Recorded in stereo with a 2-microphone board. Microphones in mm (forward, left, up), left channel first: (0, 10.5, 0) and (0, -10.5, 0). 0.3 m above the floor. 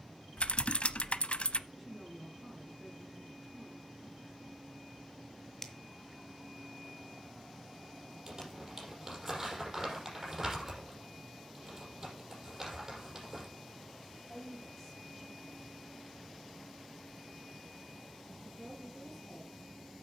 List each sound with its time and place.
0.4 s typing on a keyboard: 65° left (ahead or behind), 0.6 m
1.7 s a woman speaking: 10° right (ahead or behind), 5 m
5.6 s a finger snap: 15° left (ahead or behind), 1.5 m
8.3 s crumpling: 20° right (ahead or behind), 5.5 m
14.3 s a woman speaking: 5° left (ahead or behind), 7 m
18.4 s a woman speaking: centre (ahead or behind), 6 m